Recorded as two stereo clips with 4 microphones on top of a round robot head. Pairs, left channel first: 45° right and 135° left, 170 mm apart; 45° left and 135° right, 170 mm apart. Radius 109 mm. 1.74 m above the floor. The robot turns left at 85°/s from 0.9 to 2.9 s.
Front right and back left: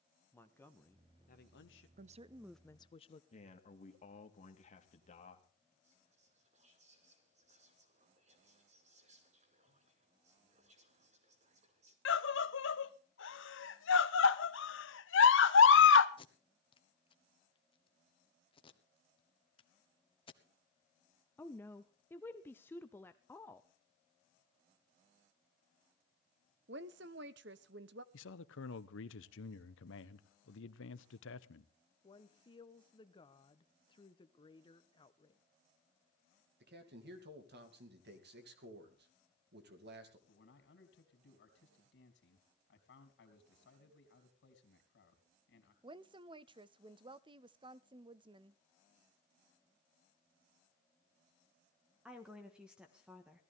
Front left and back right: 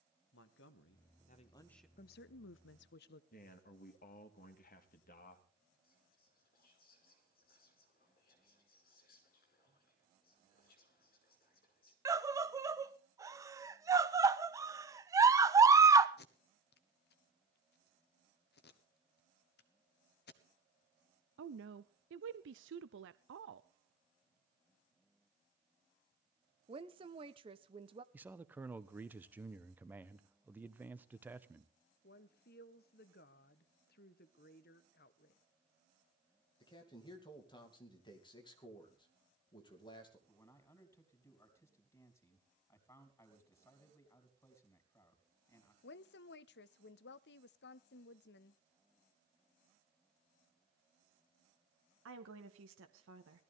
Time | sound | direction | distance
0.3 | a man speaking | 35° left | 1.6 m
2.0 | a woman speaking | 95° left | 0.6 m
3.3 | a man speaking | 5° left | 2 m
5.8 | whispering | 85° left | 5.5 m
12.1 | a scream | 65° right | 1.2 m
16.2 | tape being pulled | 15° left | 1.3 m
21.4 | a woman speaking | 125° right | 0.6 m
26.7 | a woman speaking | 165° left | 0.9 m
28.1 | a man speaking | 55° right | 1.1 m
32.0 | a woman speaking | 15° left | 0.9 m
36.6 | a man speaking | 110° left | 3 m
40.3 | a man speaking | 25° right | 3.5 m
45.8 | a woman speaking | 70° left | 0.6 m
52.0 | a woman speaking | 140° right | 1.4 m